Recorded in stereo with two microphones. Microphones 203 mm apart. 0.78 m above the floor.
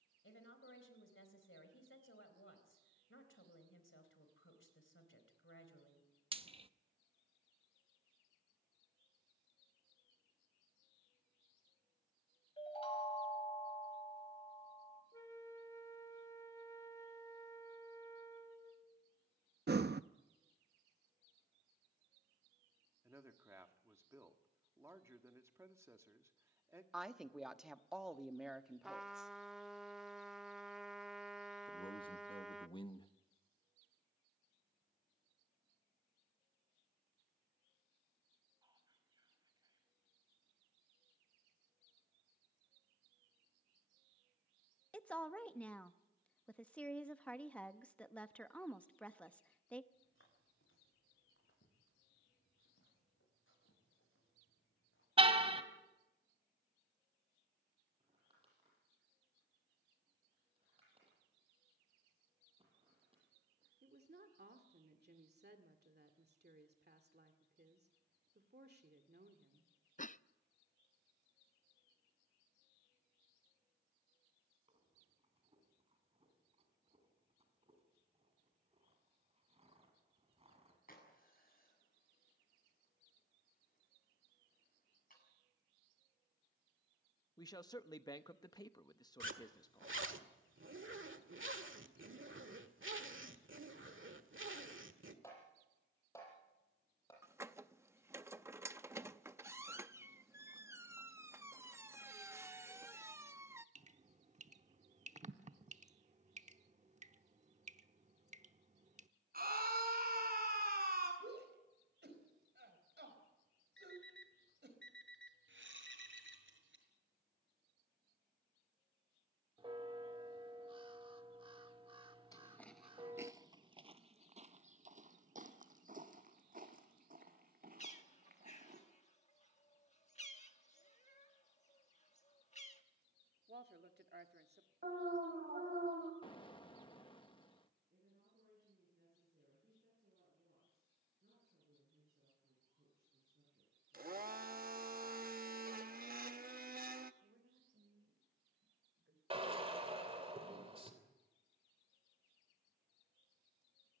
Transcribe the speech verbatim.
If an operation was necessary, he said so at once, not troubling himself to approach the subject gradually. Another craft was built, larger than its predecessors. And I think we ought to have all the American poets. It rose and fell with the wind. It's all right now. With a series of hearty hugs that left her almost breathless, they... It was not often that Jimmy said much of that mysterious past life of his before she had known him. We shall certainly bankrupt the paper with this sort of business, Paul. Walter looked at Arthur and said, If an operation was necessary, he said so at once, not troubling himself to approach the subject. We're not in the...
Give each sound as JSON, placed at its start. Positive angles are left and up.
{"t": 0.2, "sound": "a woman speaking", "side_deg": 80, "distance_m": 4.5}
{"t": 6.3, "sound": "frying", "side_deg": -25, "distance_m": 0.7}
{"t": 12.6, "sound": "a chime", "side_deg": 30, "distance_m": 2.5}
{"t": 15.1, "sound": "a flute", "side_deg": 15, "distance_m": 1.7}
{"t": 19.7, "sound": "breathing", "side_deg": -55, "distance_m": 0.5}
{"t": 23.0, "sound": "a man speaking", "side_deg": -15, "distance_m": 1.6}
{"t": 26.9, "sound": "a woman speaking", "side_deg": -5, "distance_m": 1.0}
{"t": 28.8, "sound": "a trumpet", "side_deg": 0, "distance_m": 0.5}
{"t": 31.7, "sound": "a man speaking", "side_deg": 25, "distance_m": 1.2}
{"t": 38.6, "sound": "whispering", "side_deg": -20, "distance_m": 6.0}
{"t": 44.9, "sound": "a woman speaking", "side_deg": 5, "distance_m": 0.8}
{"t": 49.9, "sound": "footsteps", "side_deg": 85, "distance_m": 6.5}
{"t": 55.2, "sound": "a car horn", "side_deg": -30, "distance_m": 2.0}
{"t": 58.0, "sound": "crumpling", "side_deg": -30, "distance_m": 8.5}
{"t": 63.8, "sound": "a woman speaking", "side_deg": -55, "distance_m": 2.0}
{"t": 70.0, "sound": "a cough", "side_deg": 40, "distance_m": 0.5}
{"t": 74.7, "sound": "breathing", "side_deg": -30, "distance_m": 4.0}
{"t": 80.9, "sound": "a crack", "side_deg": 45, "distance_m": 8.0}
{"t": 87.4, "sound": "a man speaking", "side_deg": 20, "distance_m": 0.8}
{"t": 89.2, "sound": "a zipper", "side_deg": -80, "distance_m": 1.5}
{"t": 95.2, "sound": "tapping", "side_deg": 15, "distance_m": 8.5}
{"t": 97.2, "sound": "a squeak", "side_deg": -15, "distance_m": 0.6}
{"t": 103.8, "sound": "dripping", "side_deg": -35, "distance_m": 0.8}
{"t": 109.3, "sound": "a scream", "side_deg": -45, "distance_m": 8.0}
{"t": 111.2, "sound": "a shout", "side_deg": -60, "distance_m": 5.0}
{"t": 113.8, "sound": "an alarm clock", "side_deg": 85, "distance_m": 2.5}
{"t": 115.5, "sound": "a whoosh", "side_deg": -75, "distance_m": 6.5}
{"t": 119.6, "sound": "a bell", "side_deg": -25, "distance_m": 0.8}
{"t": 122.3, "sound": "footsteps", "side_deg": 20, "distance_m": 0.7}
{"t": 127.8, "sound": "a bird", "side_deg": 35, "distance_m": 1.5}
{"t": 133.5, "sound": "a woman speaking", "side_deg": -55, "distance_m": 1.5}
{"t": 134.8, "sound": "an alarm", "side_deg": -50, "distance_m": 3.0}
{"t": 136.2, "sound": "an explosion", "side_deg": 25, "distance_m": 1.0}
{"t": 137.9, "sound": "a woman speaking", "side_deg": -50, "distance_m": 10.0}
{"t": 143.9, "sound": "a blender", "side_deg": -45, "distance_m": 0.9}
{"t": 147.2, "sound": "a woman speaking", "side_deg": -75, "distance_m": 3.5}
{"t": 149.3, "sound": "a drill", "side_deg": -30, "distance_m": 3.5}